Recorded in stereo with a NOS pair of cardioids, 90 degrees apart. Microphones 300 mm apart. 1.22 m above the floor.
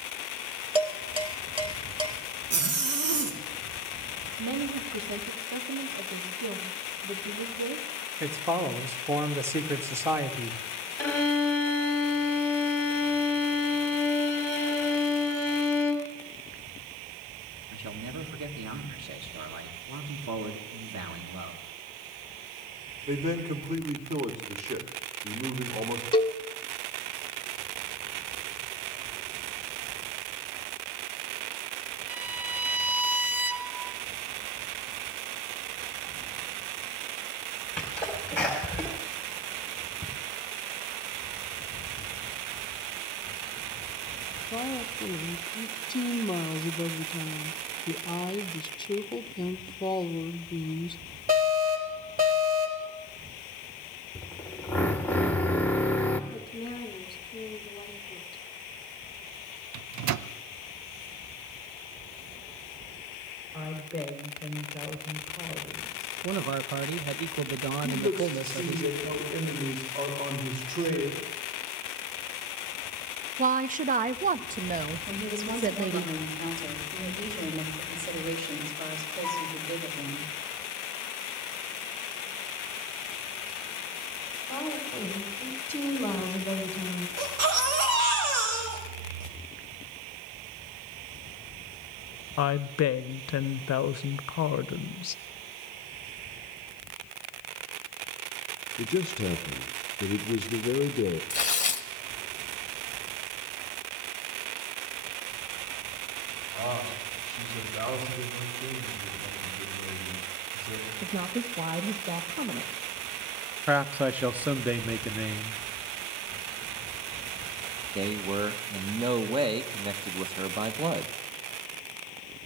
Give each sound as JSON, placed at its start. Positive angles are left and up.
{"t": 0.8, "sound": "dishes clattering", "azimuth_deg": -15, "distance_m": 3.0}
{"t": 2.5, "sound": "a zipper", "azimuth_deg": -55, "distance_m": 2.5}
{"t": 4.4, "sound": "a woman speaking", "azimuth_deg": -65, "distance_m": 3.0}
{"t": 8.2, "sound": "a man speaking", "azimuth_deg": -10, "distance_m": 2.5}
{"t": 11.0, "sound": "a violin", "azimuth_deg": 10, "distance_m": 2.5}
{"t": 17.7, "sound": "a man speaking", "azimuth_deg": -60, "distance_m": 3.0}
{"t": 23.1, "sound": "a man speaking", "azimuth_deg": -20, "distance_m": 3.5}
{"t": 26.1, "sound": "a cowbell", "azimuth_deg": 15, "distance_m": 1.8}
{"t": 32.1, "sound": "a violin", "azimuth_deg": -5, "distance_m": 0.7}
{"t": 37.8, "sound": "a sneeze", "azimuth_deg": 5, "distance_m": 4.0}
{"t": 44.5, "sound": "a woman speaking", "azimuth_deg": 15, "distance_m": 0.9}
{"t": 51.3, "sound": "an alarm", "azimuth_deg": -25, "distance_m": 4.5}
{"t": 54.1, "sound": "a drill", "azimuth_deg": 5, "distance_m": 1.6}
{"t": 56.3, "sound": "a woman speaking", "azimuth_deg": 15, "distance_m": 3.0}
{"t": 59.7, "sound": "a microwave", "azimuth_deg": -65, "distance_m": 0.7}
{"t": 63.5, "sound": "a woman speaking", "azimuth_deg": 0, "distance_m": 3.5}
{"t": 66.2, "sound": "a man speaking", "azimuth_deg": -65, "distance_m": 0.8}
{"t": 67.8, "sound": "a man speaking", "azimuth_deg": -25, "distance_m": 5.0}
{"t": 73.4, "sound": "a woman speaking", "azimuth_deg": -25, "distance_m": 0.7}
{"t": 75.1, "sound": "a woman speaking", "azimuth_deg": -30, "distance_m": 6.5}
{"t": 79.2, "sound": "a piano", "azimuth_deg": 0, "distance_m": 7.5}
{"t": 84.5, "sound": "a woman speaking", "azimuth_deg": 5, "distance_m": 4.0}
{"t": 87.2, "sound": "a baby crying", "azimuth_deg": -60, "distance_m": 4.5}
{"t": 92.4, "sound": "a woman speaking", "azimuth_deg": 60, "distance_m": 0.7}
{"t": 98.8, "sound": "a man speaking", "azimuth_deg": 35, "distance_m": 0.7}
{"t": 101.3, "sound": "tearing paper", "azimuth_deg": 25, "distance_m": 1.4}
{"t": 106.5, "sound": "a man speaking", "azimuth_deg": -55, "distance_m": 7.5}
{"t": 111.0, "sound": "a woman speaking", "azimuth_deg": -25, "distance_m": 1.4}
{"t": 113.7, "sound": "a man speaking", "azimuth_deg": -5, "distance_m": 0.8}
{"t": 118.0, "sound": "a man speaking", "azimuth_deg": -15, "distance_m": 1.2}